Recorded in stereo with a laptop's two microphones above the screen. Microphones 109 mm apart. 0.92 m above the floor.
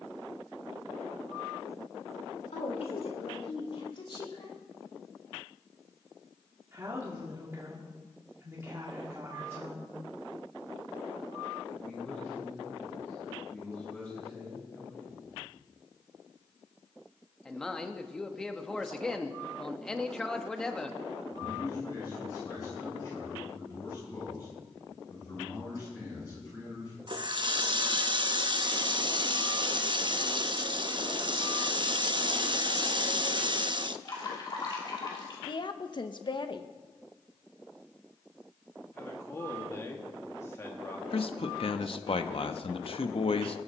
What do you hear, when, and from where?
2.5 s a woman speaking: 70° left (ahead or behind), 3 m; by 4.5 s 35° left (ahead or behind), 2.5 m
6.7 s a woman speaking: 25° right (ahead or behind), 2 m
11.7 s a man speaking: 10° left (ahead or behind), 6.5 m
17.4 s a man speaking: 5° left (ahead or behind), 1.4 m
21.3 s a man speaking: 35° left (ahead or behind), 8 m
27.1 s a running tap: 45° right (ahead or behind), 0.6 m
34.0 s dripping: 40° left (ahead or behind), 2.5 m
35.5 s a woman speaking: 45° left (ahead or behind), 0.8 m
39.0 s a man speaking: 25° left (ahead or behind), 2 m
41.1 s a man speaking: 55° left (ahead or behind), 0.9 m